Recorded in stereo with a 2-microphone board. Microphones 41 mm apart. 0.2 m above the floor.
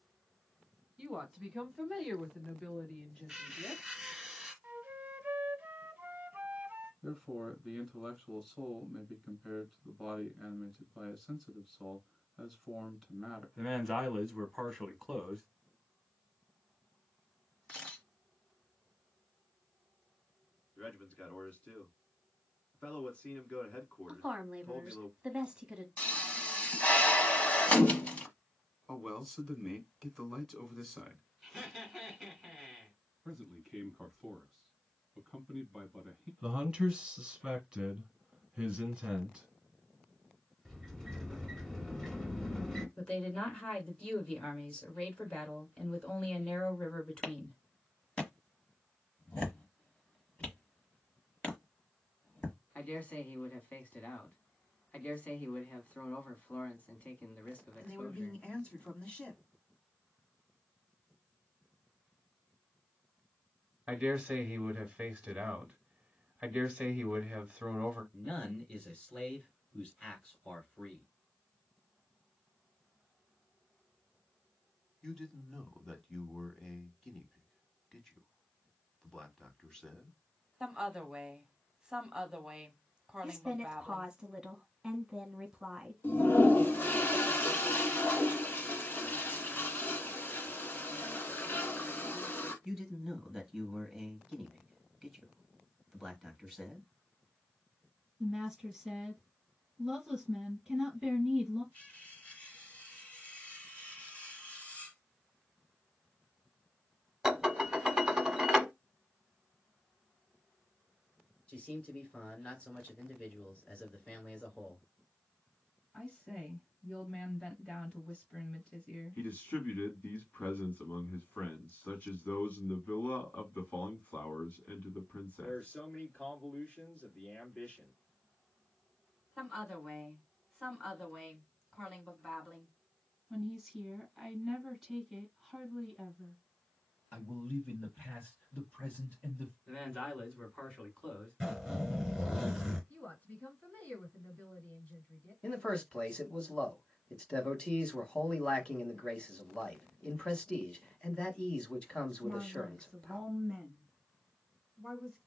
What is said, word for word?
You ought to become familiar with the nobility and gentry. Therefore, the intellectual soul may be compared to the body animated by a sensitive soul as form to matter. The man's eyelids were partially closed. The regiment's got orders, too. The fellow what's seen him go to headquarters. A farm laborers. Little... The best he could have... Oh, well, said the mate, get the lights over this side. Presently came Carthoris, accompanied by but a... The hunters suspected his intent. But they did not hide the view of the armies, arrayed for battle, and with only a narrow river between. I dare say he would have faced it out. I dare say he would have thrown over Florence and taken the risk of exposure. They were being answered from the ship. I dare say he would have faced it out. I dare say he would have thrown over... None is a slave whose acts are free. You didn't know that you were a guinea pig, did you? The Black Doctor said. Some other way. Some other way. Miss Bennet paused a little, and then replied. You didn't know that you were a guinea pig, did you? The Black Doctor said. The Master said, loveless men cannot bear need lo- She seemed to be fond not so much of individuals as of the family as a whole. I say, the old man bent down to whisper in Miti's ear. He distributed these presents among his friends, such as those in the Villa of the Falling Flowers, and to the princess. There are so many convolutions of the ambition. Some other way, some other way, Carling but babbling. When he's here, I never take it, hardly ever. I will live in the past, the present, and the... The man's eyelids were partially closed. You ought to become familiar with the nobility and gentry, Dick. In the first place, it was low. Its devotees were wholly lacking in the graces of life, in prestige, and that ease which comes with now assurance of power. All men. Why was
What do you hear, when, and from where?
1.0 s a woman speaking: 10° right (ahead or behind), 1.3 m; by 3.8 s 25° left (ahead or behind), 1.2 m
3.3 s cutlery clinking: 10° right (ahead or behind), 1.8 m
4.6 s a flute: 40° right (ahead or behind), 0.6 m
7.0 s a man speaking: 5° left (ahead or behind), 1.7 m
13.6 s a man speaking: 5° left (ahead or behind), 1.1 m
17.7 s a camera shutter: 25° left (ahead or behind), 1.6 m
20.8 s a man speaking: 30° left (ahead or behind), 1.6 m
24.1 s a woman speaking: 25° right (ahead or behind), 1.0 m
26.0 s a pop: 35° left (ahead or behind), 0.8 m
28.9 s a man speaking: 5° left (ahead or behind), 1.6 m
31.4 s laughter: 5° left (ahead or behind), 2.5 m
33.2 s a man speaking: centre (ahead or behind), 1.6 m
36.4 s a man speaking: 15° right (ahead or behind), 1.7 m
40.6 s a sliding door: 10° left (ahead or behind), 1.0 m
43.0 s a woman speaking: 25° left (ahead or behind), 2.5 m
47.2 s a clap: 30° left (ahead or behind), 1.2 m
52.8 s a man speaking: 40° left (ahead or behind), 1.3 m
57.8 s a woman speaking: 30° left (ahead or behind), 1.5 m
63.9 s a man speaking: 15° right (ahead or behind), 1.0 m
68.1 s a man speaking: 25° left (ahead or behind), 2.5 m
75.0 s a man speaking: 15° left (ahead or behind), 1.0 m
80.6 s a woman speaking: 15° right (ahead or behind), 1.0 m
83.2 s a woman speaking: 15° right (ahead or behind), 1.5 m
86.0 s a toilet flushing: 55° left (ahead or behind), 0.9 m
92.7 s a man speaking: 5° left (ahead or behind), 2 m
98.2 s a woman speaking: 10° right (ahead or behind), 2 m
101.7 s cutlery clinking: 35° left (ahead or behind), 2.5 m
107.2 s dishes clattering: 10° right (ahead or behind), 0.9 m
111.5 s a man speaking: 25° left (ahead or behind), 2.5 m
115.9 s a woman speaking: 25° left (ahead or behind), 2.5 m
119.2 s a man speaking: 45° left (ahead or behind), 1.8 m
125.4 s a man speaking: 25° left (ahead or behind), 2 m
129.4 s a woman speaking: 15° left (ahead or behind), 2 m
133.3 s a woman speaking: centre (ahead or behind), 1.8 m
137.1 s a man speaking: 45° left (ahead or behind), 1.8 m
139.7 s a man speaking: 20° left (ahead or behind), 2.5 m
141.4 s a zipper: 5° right (ahead or behind), 2.5 m
142.9 s a woman speaking: 40° left (ahead or behind), 1.7 m
145.4 s a man speaking: 25° left (ahead or behind), 1.1 m
152.2 s a woman speaking: 5° left (ahead or behind), 2 m